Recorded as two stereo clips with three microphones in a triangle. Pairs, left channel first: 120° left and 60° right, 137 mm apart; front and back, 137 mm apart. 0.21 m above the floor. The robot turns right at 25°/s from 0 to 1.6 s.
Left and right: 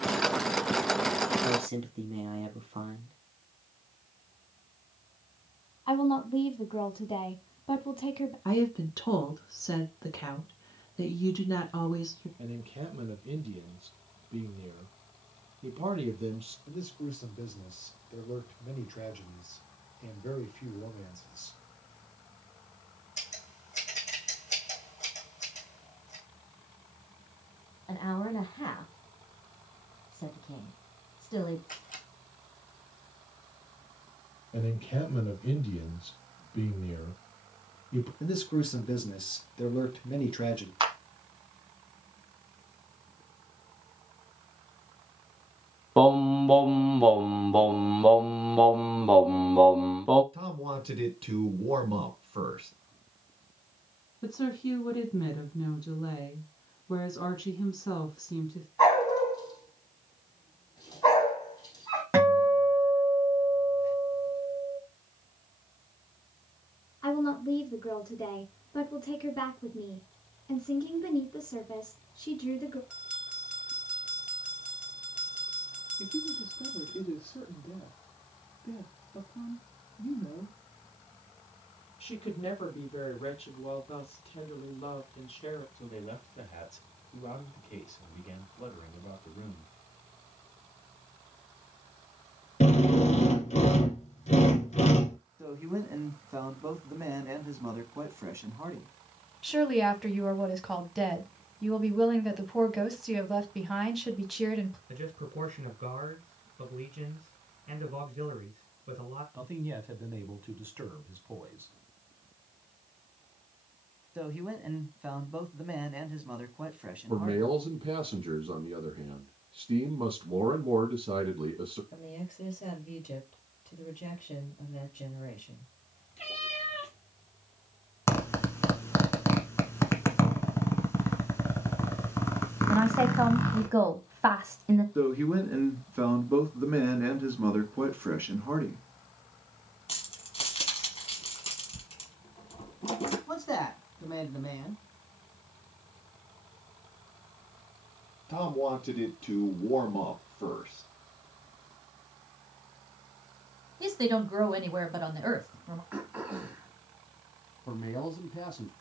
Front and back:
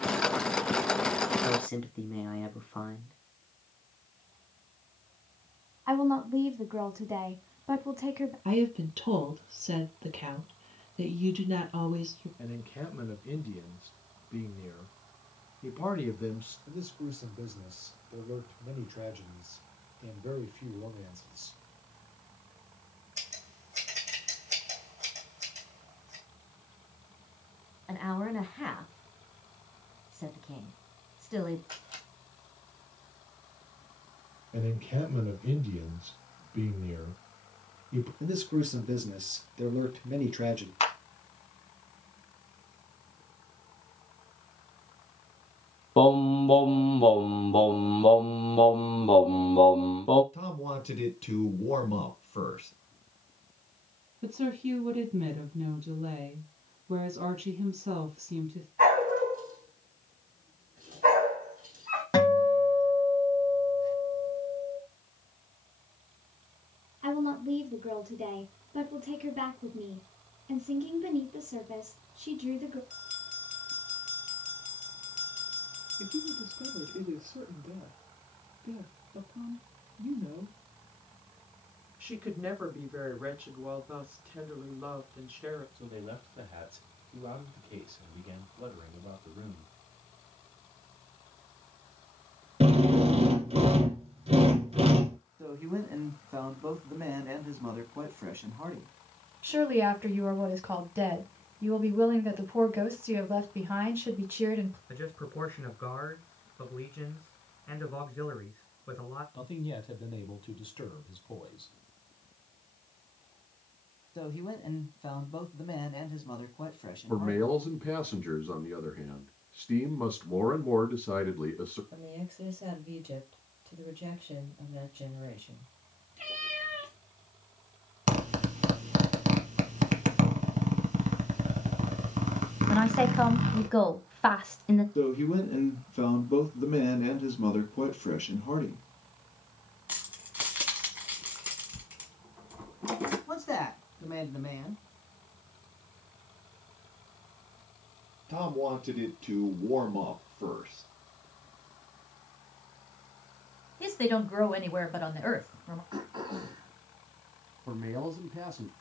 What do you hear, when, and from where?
1.4 s a man speaking: 80° right, 1.9 m; by 3.2 s 75° right, 1.9 m
5.9 s a woman speaking: 125° left, 1.2 m
8.4 s a woman speaking: straight behind, 1.8 m
12.4 s a man speaking: 75° right, 1.6 m
16.7 s a man speaking: 140° left, 3.5 m
23.2 s scissors: 150° left, 2.5 m
27.9 s a woman speaking: 95° left, 1.3 m
31.7 s a camera shutter: 125° left, 3 m
34.5 s a man speaking: 160° left, 3.5 m
38.2 s a man speaking: 165° left, 3 m
40.8 s a clap: 15° right, 1.4 m
46.0 s singing: 25° left, 0.6 m
50.3 s a man speaking: 20° right, 2.5 m
54.2 s a woman speaking: 175° left, 1.9 m
58.8 s a dog barking: straight behind, 3.5 m
62.1 s a guitar: 10° right, 1.6 m
67.0 s a woman speaking: 175° left, 3 m
72.9 s a bell: 25° left, 1.7 m
76.0 s a woman speaking: 170° left, 3 m
82.0 s a woman speaking: 105° left, 2.5 m
85.8 s a man speaking: 140° left, 3.5 m
92.6 s a drill: 145° left, 1.3 m
95.4 s a man speaking: 115° right, 1.6 m
99.4 s a woman speaking: 150° right, 1.5 m
104.9 s a man speaking: 70° right, 3 m
109.3 s a man speaking: 5° left, 1.6 m
114.2 s a man speaking: 15° left, 1.5 m
117.1 s a man speaking: 75° right, 1.7 m
121.9 s a woman speaking: 140° left, 3.5 m
126.2 s a cat meowing: 155° left, 3 m
128.1 s a zipper: 170° right, 1.1 m
132.7 s a woman speaking: 75° right, 1.0 m
134.9 s a man speaking: 10° left, 2.0 m
139.9 s keys jangling: 110° left, 1.3 m
143.3 s a man speaking: 65° left, 2 m
148.3 s a man speaking: 170° left, 3 m
153.8 s a woman speaking: 60° right, 1.3 m
155.9 s throat clearing: 135° right, 1.8 m
157.7 s a man speaking: 135° left, 1.2 m